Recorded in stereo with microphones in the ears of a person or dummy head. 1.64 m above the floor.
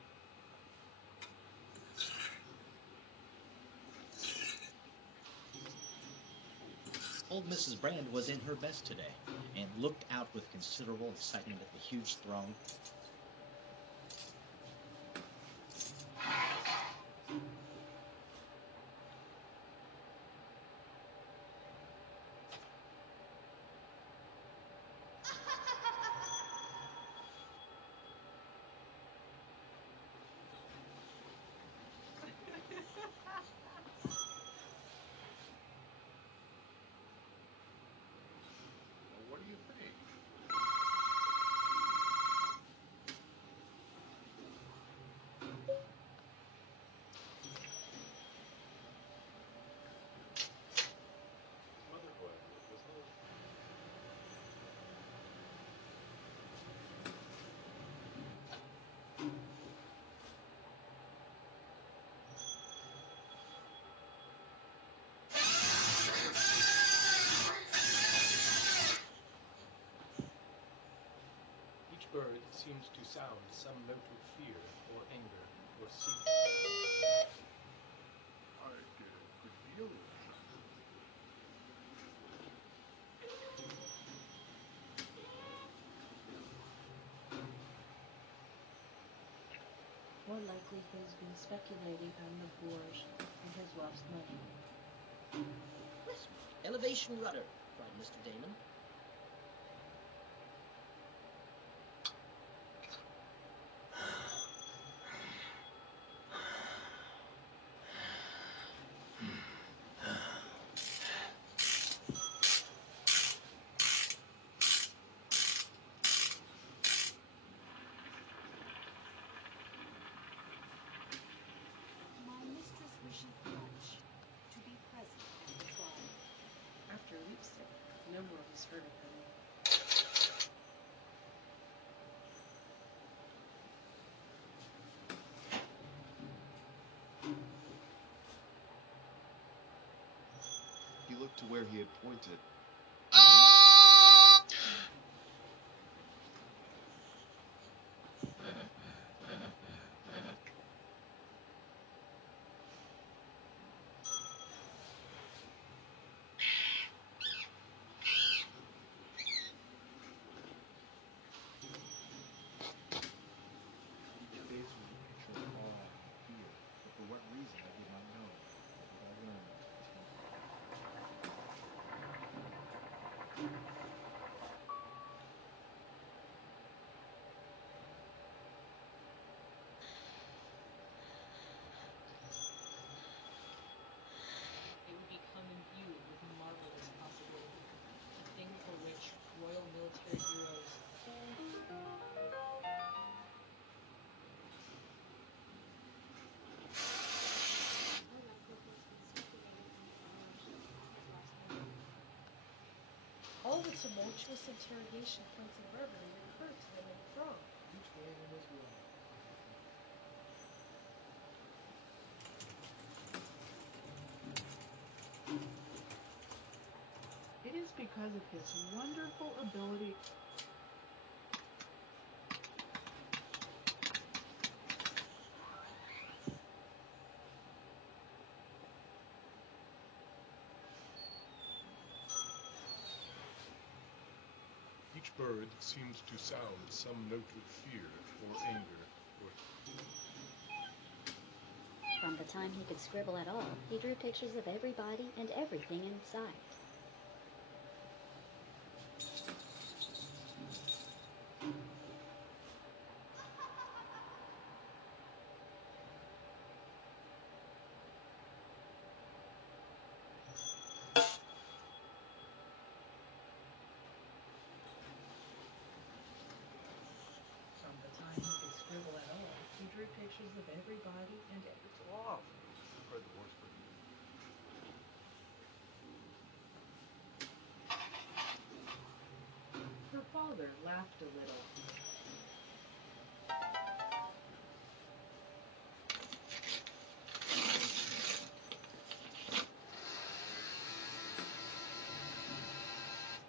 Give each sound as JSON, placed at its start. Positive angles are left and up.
{"t": 1.2, "sound": "cutlery clinking", "side_deg": 30, "distance_m": 1.5}
{"t": 7.3, "sound": "a man speaking", "side_deg": -30, "distance_m": 0.5}
{"t": 12.6, "sound": "keys jangling", "side_deg": -15, "distance_m": 1.7}
{"t": 16.2, "sound": "dishes clattering", "side_deg": -55, "distance_m": 1.7}
{"t": 22.5, "sound": "a gunshot", "side_deg": -10, "distance_m": 1.6}
{"t": 25.2, "sound": "laughter", "side_deg": -45, "distance_m": 0.5}
{"t": 32.2, "sound": "laughter", "side_deg": -10, "distance_m": 0.9}
{"t": 39.1, "sound": "a man speaking", "side_deg": -25, "distance_m": 0.7}
{"t": 40.5, "sound": "a phone ringing", "side_deg": -10, "distance_m": 1.3}
{"t": 45.7, "sound": "a cowbell", "side_deg": -35, "distance_m": 0.6}
{"t": 50.4, "sound": "a camera shutter", "side_deg": -45, "distance_m": 0.9}
{"t": 51.8, "sound": "a man speaking", "side_deg": 25, "distance_m": 1.2}
{"t": 53.2, "sound": "a hiss", "side_deg": -50, "distance_m": 1.5}
{"t": 58.5, "sound": "a microwave", "side_deg": 20, "distance_m": 1.4}
{"t": 65.3, "sound": "a scream", "side_deg": -60, "distance_m": 1.6}
{"t": 71.9, "sound": "a man speaking", "side_deg": 30, "distance_m": 1.1}
{"t": 76.3, "sound": "a doorbell", "side_deg": 0, "distance_m": 0.8}
{"t": 78.6, "sound": "a man speaking", "side_deg": -65, "distance_m": 0.6}
{"t": 83.2, "sound": "singing", "side_deg": -60, "distance_m": 1.6}
{"t": 90.3, "sound": "a woman speaking", "side_deg": -20, "distance_m": 1.0}
{"t": 96.1, "sound": "a man speaking", "side_deg": -30, "distance_m": 0.6}
{"t": 102.0, "sound": "chewing", "side_deg": -40, "distance_m": 0.9}
{"t": 103.9, "sound": "a gasp", "side_deg": -5, "distance_m": 0.9}
{"t": 110.8, "sound": "a rattle", "side_deg": -20, "distance_m": 0.7}
{"t": 117.5, "sound": "boiling", "side_deg": -10, "distance_m": 1.1}
{"t": 122.2, "sound": "a woman speaking", "side_deg": -10, "distance_m": 1.1}
{"t": 126.9, "sound": "a woman speaking", "side_deg": -15, "distance_m": 1.1}
{"t": 129.7, "sound": "a camera shutter", "side_deg": 15, "distance_m": 1.3}
{"t": 135.5, "sound": "a whoosh", "side_deg": -45, "distance_m": 0.6}
{"t": 141.1, "sound": "a man speaking", "side_deg": -45, "distance_m": 0.5}
{"t": 143.1, "sound": "a scream", "side_deg": -25, "distance_m": 0.6}
{"t": 144.5, "sound": "a gasp", "side_deg": 70, "distance_m": 0.6}
{"t": 148.4, "sound": "breathing", "side_deg": 0, "distance_m": 0.6}
{"t": 150.5, "sound": "a finger snap", "side_deg": -60, "distance_m": 1.5}
{"t": 156.4, "sound": "a bird", "side_deg": -10, "distance_m": 1.4}
{"t": 162.6, "sound": "writing", "side_deg": 5, "distance_m": 0.5}
{"t": 164.2, "sound": "a man speaking", "side_deg": -55, "distance_m": 0.7}
{"t": 170.2, "sound": "chopping", "side_deg": -10, "distance_m": 1.0}
{"t": 174.7, "sound": "a piano", "side_deg": -15, "distance_m": 1.2}
{"t": 179.8, "sound": "whispering", "side_deg": 60, "distance_m": 0.8}
{"t": 184.9, "sound": "a woman speaking", "side_deg": 30, "distance_m": 1.2}
{"t": 191.1, "sound": "a ringtone", "side_deg": 35, "distance_m": 0.9}
{"t": 196.7, "sound": "frying", "side_deg": -50, "distance_m": 1.0}
{"t": 198.1, "sound": "a woman speaking", "side_deg": -85, "distance_m": 0.9}
{"t": 203.4, "sound": "a woman speaking", "side_deg": 40, "distance_m": 1.0}
{"t": 207.7, "sound": "a man speaking", "side_deg": -15, "distance_m": 1.7}
{"t": 212.2, "sound": "typing on a keyboard", "side_deg": -60, "distance_m": 1.3}
{"t": 217.4, "sound": "a woman speaking", "side_deg": -10, "distance_m": 0.7}
{"t": 220.0, "sound": "a camera shutter", "side_deg": 5, "distance_m": 0.9}
{"t": 221.3, "sound": "tapping", "side_deg": -55, "distance_m": 0.7}
{"t": 225.3, "sound": "a zipper", "side_deg": -35, "distance_m": 1.5}
{"t": 230.6, "sound": "a squeak", "side_deg": -40, "distance_m": 1.1}
{"t": 234.9, "sound": "a man speaking", "side_deg": 50, "distance_m": 0.7}
{"t": 238.3, "sound": "a cat meowing", "side_deg": -45, "distance_m": 1.5}
{"t": 242.0, "sound": "a woman speaking", "side_deg": 15, "distance_m": 0.5}
{"t": 249.0, "sound": "keys jangling", "side_deg": -20, "distance_m": 1.3}
{"t": 253.2, "sound": "laughter", "side_deg": -55, "distance_m": 1.7}
{"t": 261.0, "sound": "a snare drum", "side_deg": 75, "distance_m": 0.5}
{"t": 267.6, "sound": "a woman speaking", "side_deg": -55, "distance_m": 1.6}
{"t": 271.6, "sound": "a man speaking", "side_deg": 15, "distance_m": 0.6}
{"t": 277.7, "sound": "dishes clattering", "side_deg": -50, "distance_m": 1.9}
{"t": 279.9, "sound": "a woman speaking", "side_deg": -45, "distance_m": 0.9}
{"t": 283.3, "sound": "a ringtone", "side_deg": -5, "distance_m": 1.4}
{"t": 285.9, "sound": "tearing paper", "side_deg": -75, "distance_m": 0.6}
{"t": 289.6, "sound": "a blender", "side_deg": 15, "distance_m": 0.6}